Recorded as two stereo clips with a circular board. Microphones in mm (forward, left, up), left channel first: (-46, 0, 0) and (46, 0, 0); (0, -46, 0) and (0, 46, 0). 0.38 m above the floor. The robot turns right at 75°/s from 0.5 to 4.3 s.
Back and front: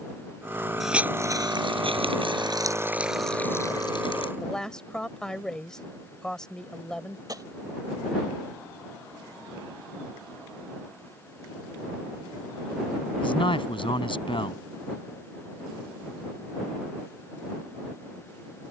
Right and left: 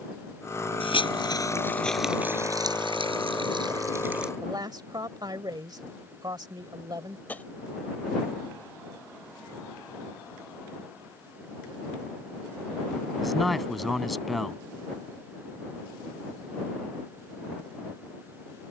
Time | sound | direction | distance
0.8 | a hiss | 90° right | ?
4.4 | a woman speaking | 100° left | ?
7.3 | tapping | 25° right | ?
13.2 | a man speaking | straight behind | ?